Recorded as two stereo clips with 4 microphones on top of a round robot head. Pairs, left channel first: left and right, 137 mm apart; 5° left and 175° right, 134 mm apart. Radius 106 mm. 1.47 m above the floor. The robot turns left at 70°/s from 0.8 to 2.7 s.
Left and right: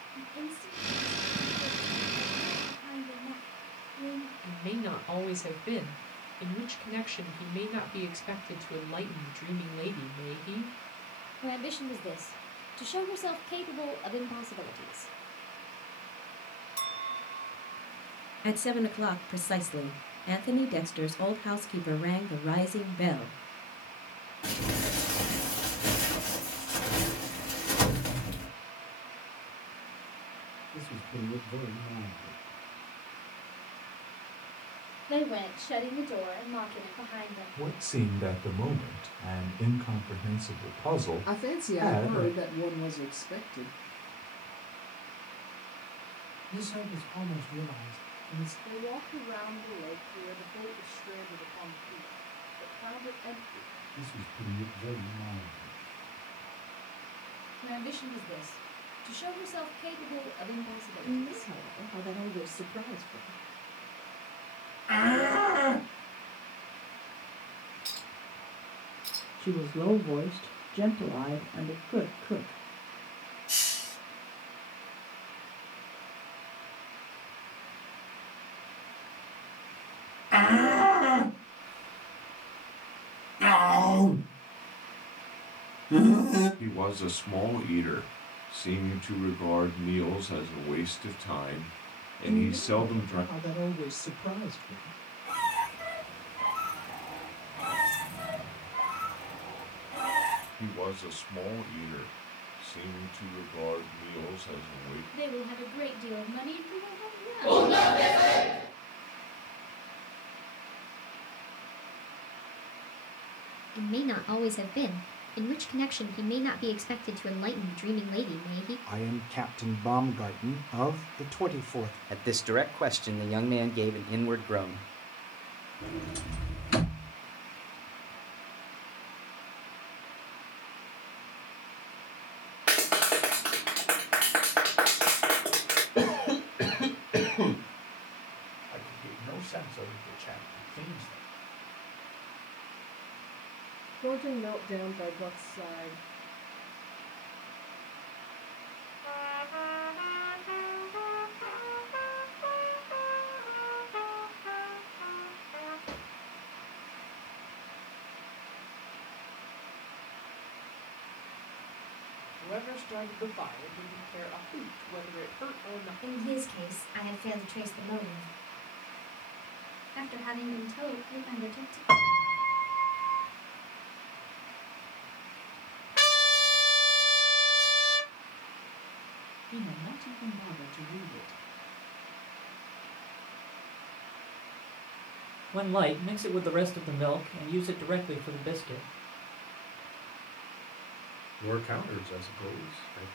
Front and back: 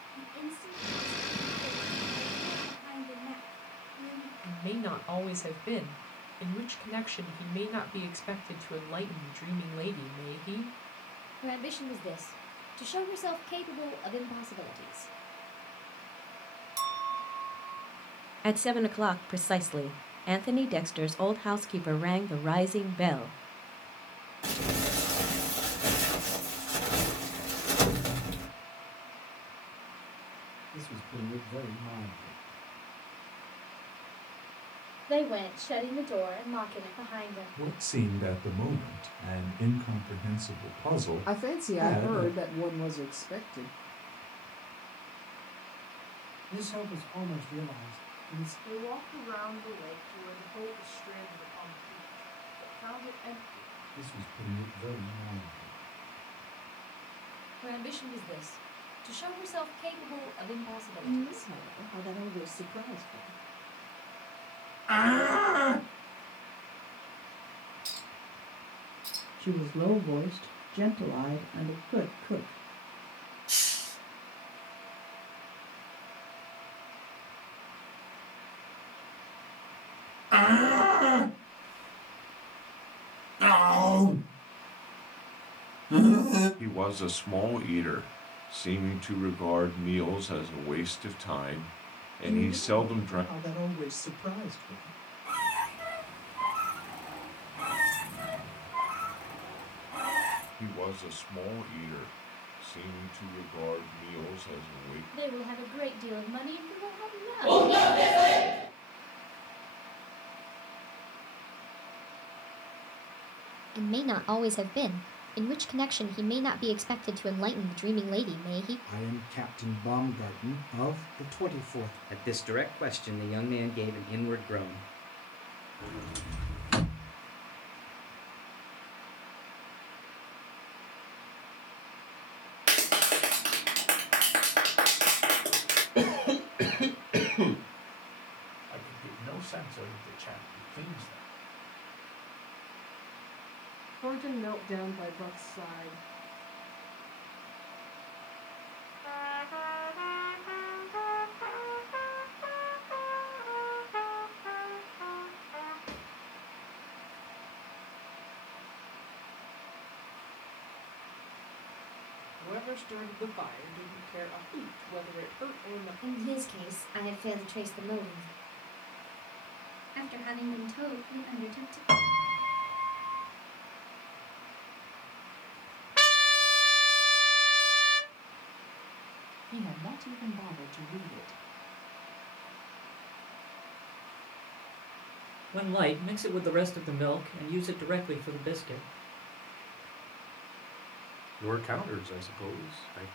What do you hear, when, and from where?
0.1 s a woman speaking: 125° right, 1.8 m; by 4.3 s 105° left, 1.8 m
4.4 s a woman speaking: 80° left, 1.2 m
11.4 s a woman speaking: 40° left, 0.6 m
16.8 s a clink: 140° left, 0.8 m
18.4 s a woman speaking: 100° left, 0.6 m
24.4 s crumpling: 120° left, 2.5 m
30.7 s a man speaking: 125° left, 1.4 m
35.1 s a woman speaking: 115° left, 2 m
37.6 s a man speaking: 175° right, 1.0 m
41.3 s a woman speaking: 80° left, 0.6 m
46.5 s a man speaking: 110° left, 3.5 m
48.6 s a woman speaking: 95° left, 3 m
54.0 s a man speaking: 130° left, 1.8 m
57.6 s a woman speaking: 100° left, 3 m
61.0 s a woman speaking: 140° right, 0.5 m
64.9 s a shout: 90° left, 2.5 m
67.8 s a clink: 145° right, 1.2 m
69.4 s a woman speaking: 175° right, 0.6 m
73.5 s a hiss: 125° left, 2.5 m
80.3 s a shout: 140° left, 2 m
86.6 s a man speaking: 95° left, 0.8 m
92.2 s a woman speaking: 115° left, 3.5 m
95.2 s a squeak: 110° left, 1.7 m
100.6 s a man speaking: 45° left, 0.7 m
105.1 s a woman speaking: 120° left, 1.4 m
107.4 s a shout: 140° left, 1.6 m
113.8 s a woman speaking: 125° left, 0.6 m
118.9 s a man speaking: 5° right, 0.5 m
122.1 s a man speaking: 30° right, 0.5 m
125.8 s a sliding door: 100° left, 3 m
132.7 s a clap: 175° right, 0.5 m
135.9 s a cough: 160° left, 1.3 m
138.7 s a man speaking: 125° left, 2.5 m
144.0 s a woman speaking: 90° left, 2 m
149.0 s a trumpet: 80° left, 1.1 m
155.9 s a drawer: 115° left, 3 m
162.4 s a woman speaking: 135° left, 1.9 m
166.0 s a woman speaking: 125° left, 3.5 m
169.9 s a woman speaking: 160° right, 0.9 m
171.9 s a piano: 170° left, 0.8 m
176.0 s a trumpet: 90° left, 1.3 m
179.5 s a woman speaking: 120° left, 1.5 m
185.5 s a man speaking: 155° right, 1.0 m
191.4 s a man speaking: 95° left, 1.1 m